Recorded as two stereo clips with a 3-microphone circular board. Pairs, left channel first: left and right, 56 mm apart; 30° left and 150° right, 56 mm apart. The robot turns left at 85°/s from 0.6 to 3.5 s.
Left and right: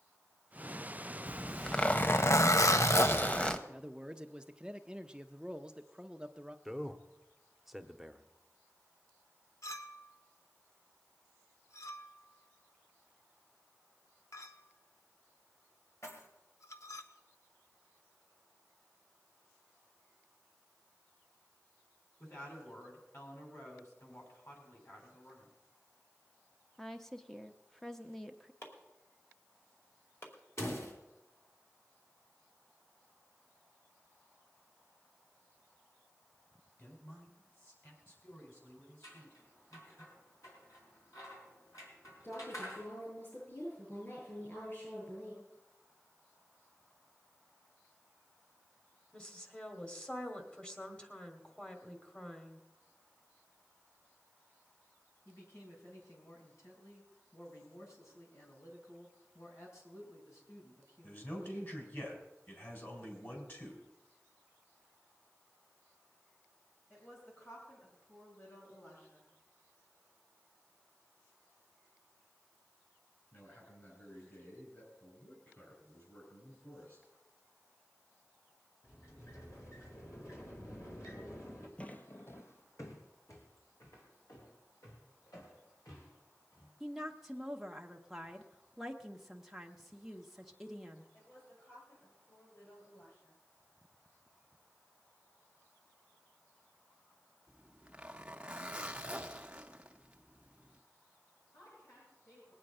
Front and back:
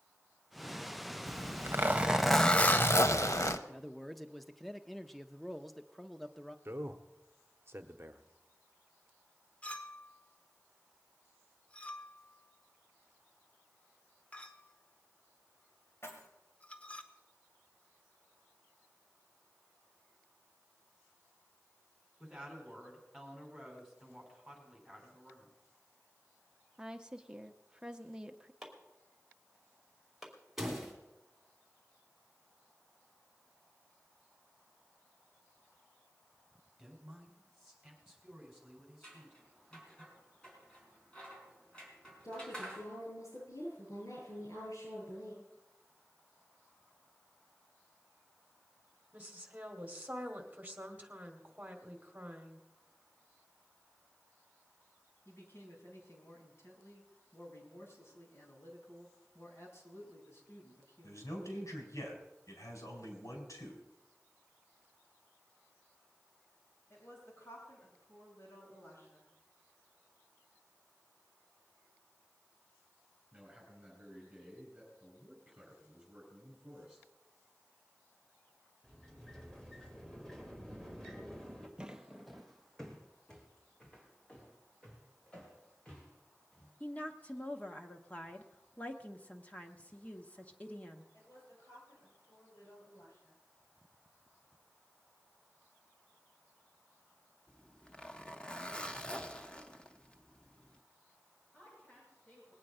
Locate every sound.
1.3 s a zipper: 150° right, 0.7 m; by 3.6 s 15° left, 0.7 m
3.7 s a man speaking: 55° right, 0.6 m
6.7 s a man speaking: 175° right, 0.9 m
9.6 s a clink: 95° left, 0.9 m
16.0 s keys jangling: 65° left, 2 m
22.2 s a woman speaking: 125° left, 4.5 m
26.8 s a woman speaking: 165° left, 0.7 m
28.6 s chopping: 130° left, 2.5 m
30.6 s a door slam: 130° left, 3 m
36.8 s a man speaking: 130° left, 4.5 m
39.0 s scissors: 105° left, 4 m
42.2 s a woman speaking: 40° left, 9.5 m
49.1 s a woman speaking: 155° left, 1.9 m
55.2 s a man speaking: 70° left, 4.5 m
61.0 s a man speaking: 40° left, 4 m
66.9 s a woman speaking: 60° left, 4.5 m
73.3 s a man speaking: 135° left, 5 m
78.8 s a sliding door: 115° left, 2.5 m
81.8 s footsteps: 150° left, 0.7 m; by 86.7 s 105° left, 6 m
86.8 s a woman speaking: 5° right, 1.0 m
91.1 s a woman speaking: 50° left, 9 m
97.5 s a zipper: 30° right, 0.9 m
101.5 s a woman speaking: 100° left, 9 m